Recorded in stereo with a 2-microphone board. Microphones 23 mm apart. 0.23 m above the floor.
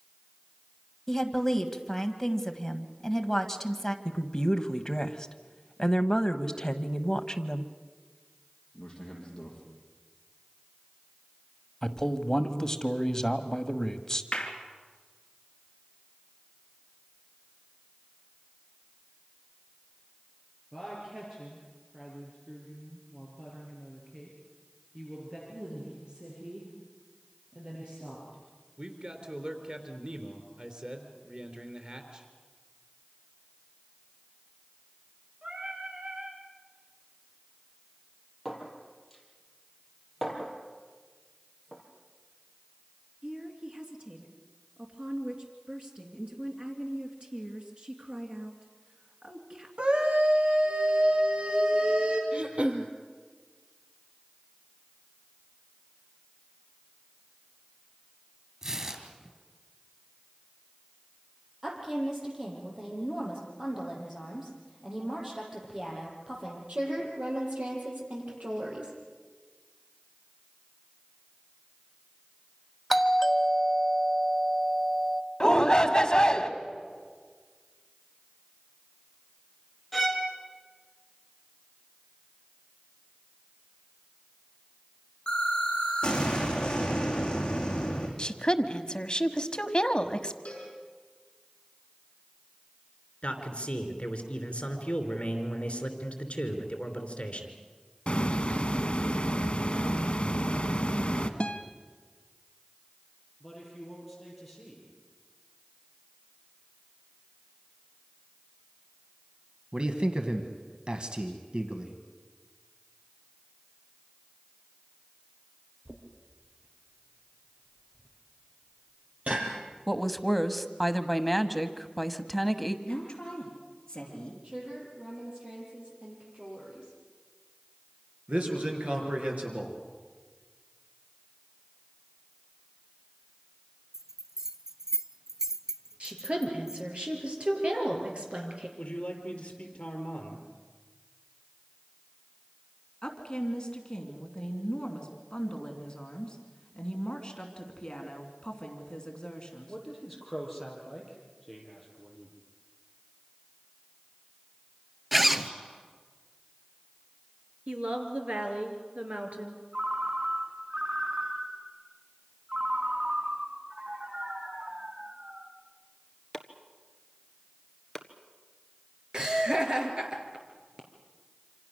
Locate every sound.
1.1 s a woman speaking: 10° left (ahead or behind), 1.7 m
4.0 s a woman speaking: 25° left (ahead or behind), 1.1 m
8.7 s a man speaking: 20° left (ahead or behind), 8 m
11.8 s a man speaking: 20° left (ahead or behind), 1.3 m
14.3 s a clap: 40° left (ahead or behind), 3 m
20.7 s a woman speaking: 15° right (ahead or behind), 5 m
25.5 s a woman speaking: 35° right (ahead or behind), 7 m
28.8 s a man speaking: 45° right (ahead or behind), 3.5 m
35.4 s singing: 85° right, 7 m
38.5 s a clink: 5° left (ahead or behind), 3.5 m
43.2 s a woman speaking: 55° right (ahead or behind), 2.5 m
49.8 s a scream: 50° right (ahead or behind), 1.6 m
52.3 s throat clearing: 45° right (ahead or behind), 2.0 m
58.6 s tearing paper: 30° right (ahead or behind), 3 m
61.6 s a woman speaking: 10° right (ahead or behind), 7 m
66.7 s a woman speaking: 80° right, 6.5 m
72.9 s a doorbell: centre (ahead or behind), 1.6 m
75.4 s a shout: 30° left (ahead or behind), 1.2 m
79.9 s a violin: 5° left (ahead or behind), 2.5 m
85.3 s an explosion: 40° left (ahead or behind), 5 m
88.2 s a woman speaking: 35° left (ahead or behind), 1.1 m
90.5 s a cowbell: 55° left (ahead or behind), 7.5 m
93.2 s a man speaking: 55° left (ahead or behind), 3 m
98.1 s a hiss: 50° left (ahead or behind), 1.2 m
101.4 s a guitar: 45° left (ahead or behind), 1.1 m
103.4 s a man speaking: centre (ahead or behind), 7 m
109.7 s a man speaking: 40° right (ahead or behind), 1.5 m
115.8 s knocking: 60° right (ahead or behind), 4 m
119.9 s a woman speaking: centre (ahead or behind), 1.1 m
122.8 s a woman speaking: 30° left (ahead or behind), 5 m
124.4 s a woman speaking: 40° right (ahead or behind), 8.5 m
128.3 s a man speaking: 70° right (ahead or behind), 4.5 m
133.9 s a bell: 20° right (ahead or behind), 0.6 m
136.0 s a woman speaking: 50° right (ahead or behind), 4.5 m
138.8 s a man speaking: 50° left (ahead or behind), 4.5 m
143.0 s a woman speaking: 35° left (ahead or behind), 3 m
149.7 s a man speaking: centre (ahead or behind), 5.5 m
155.1 s a zipper: centre (ahead or behind), 0.9 m
157.7 s a woman speaking: 70° right (ahead or behind), 3 m
159.7 s a ringtone: 45° right (ahead or behind), 5.5 m
166.3 s chopping: 15° left (ahead or behind), 1.3 m
169.1 s laughter: 30° right (ahead or behind), 3.5 m